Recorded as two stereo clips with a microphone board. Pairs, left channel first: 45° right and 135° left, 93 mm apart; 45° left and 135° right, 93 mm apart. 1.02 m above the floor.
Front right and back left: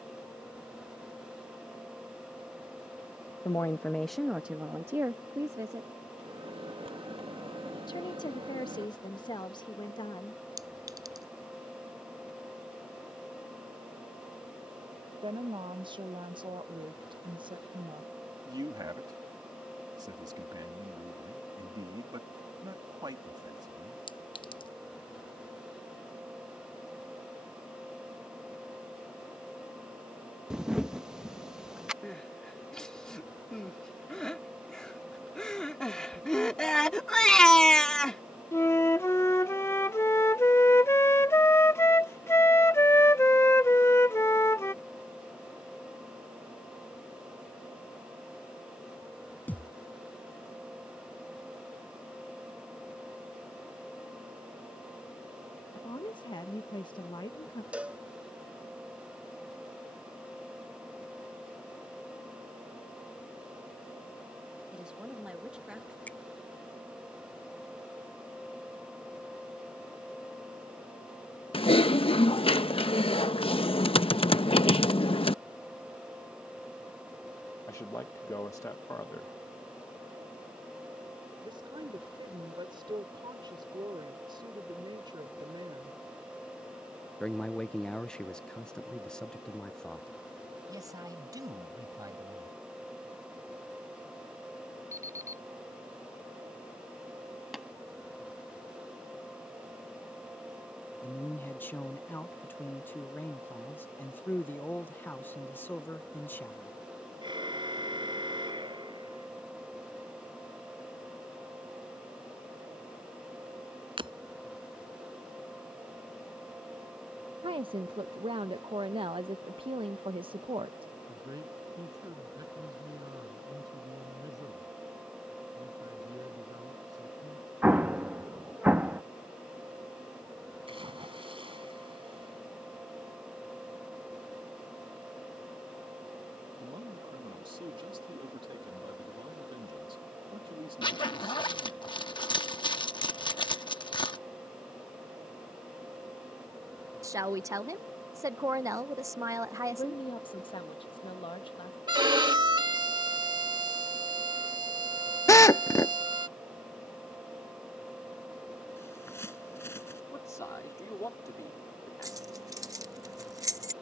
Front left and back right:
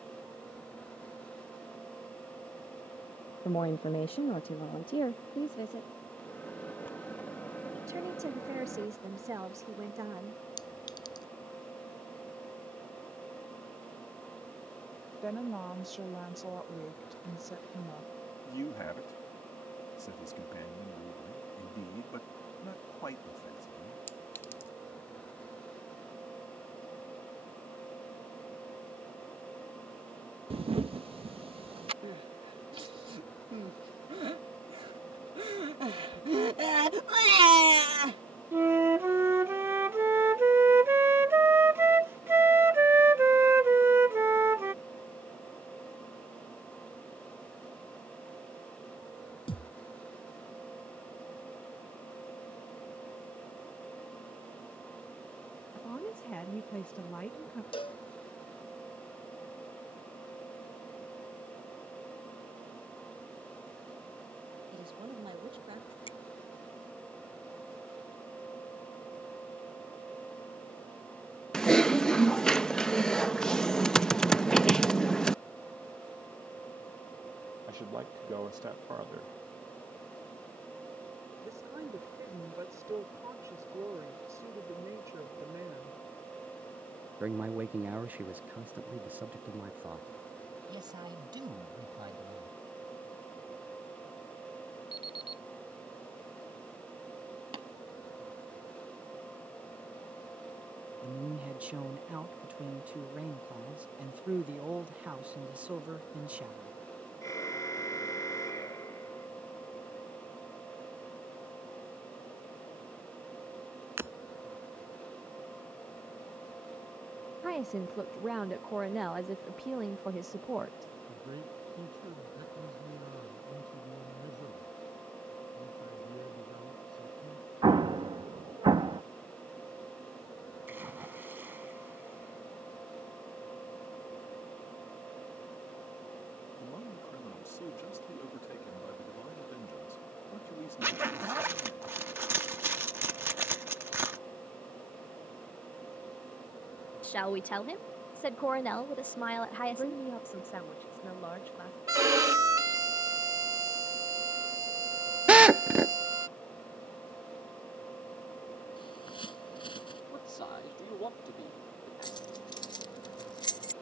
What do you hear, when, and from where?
3.5 s a woman speaking: 5° left; by 5.9 s 85° left
6.2 s a microwave: 115° left
7.9 s a woman speaking: 80° right
10.6 s a clink: 85° left
15.2 s a woman speaking: 135° left
18.5 s a man speaking: 95° left
24.1 s a clink: 20° right
30.5 s a camera shutter: 140° right
32.0 s crying: 125° right
38.5 s a flute: 85° right
49.5 s a thud: 25° left
55.8 s a woman speaking: 25° right
57.7 s a cowbell: 60° left
64.7 s a woman speaking: 145° right
66.1 s a finger snap: 30° left
71.5 s typing on a keyboard: 35° right
77.7 s a man speaking: 95° right
81.4 s a woman speaking: 170° left
87.2 s a man speaking: 110° right
90.7 s a man speaking: 175° right
94.9 s an alarm clock: 80° left
97.5 s tapping: 135° right
101.0 s a man speaking: 80° right
107.2 s a car horn: 100° left
114.0 s breaking glass: 160° left
117.4 s a woman speaking: 140° left
121.1 s a man speaking: 175° right
127.6 s an explosion: 155° right
130.7 s a splash: 155° left
136.6 s a man speaking: 110° left
140.8 s a zipper: 70° right
147.0 s a woman speaking: 110° left
149.7 s a woman speaking: 20° right
151.9 s a violin: 175° left
155.3 s a drill: 65° right
158.8 s a bird: 20° left
160.1 s a man speaking: 10° left
162.0 s keys jangling: 85° left